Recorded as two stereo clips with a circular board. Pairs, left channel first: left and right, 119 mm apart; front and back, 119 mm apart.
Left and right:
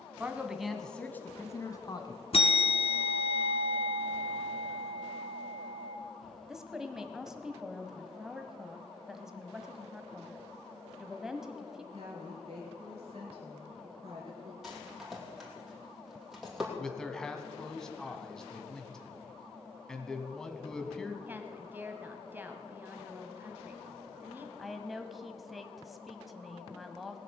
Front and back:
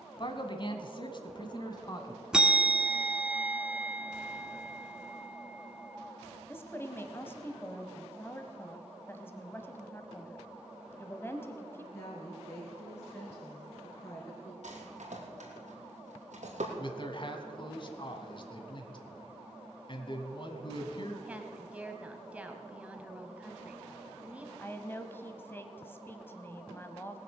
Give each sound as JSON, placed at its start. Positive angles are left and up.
{"t": 0.2, "sound": "a man speaking", "azimuth_deg": -20, "distance_m": 1.3}
{"t": 2.3, "sound": "a bell", "azimuth_deg": 100, "distance_m": 1.1}
{"t": 6.5, "sound": "a woman speaking", "azimuth_deg": -10, "distance_m": 1.0}
{"t": 11.9, "sound": "a woman speaking", "azimuth_deg": -65, "distance_m": 2.5}
{"t": 14.6, "sound": "a rattle", "azimuth_deg": -175, "distance_m": 3.0}
{"t": 16.8, "sound": "a man speaking", "azimuth_deg": 5, "distance_m": 1.4}
{"t": 21.3, "sound": "a woman speaking", "azimuth_deg": -125, "distance_m": 1.1}
{"t": 24.6, "sound": "a woman speaking", "azimuth_deg": 0, "distance_m": 0.9}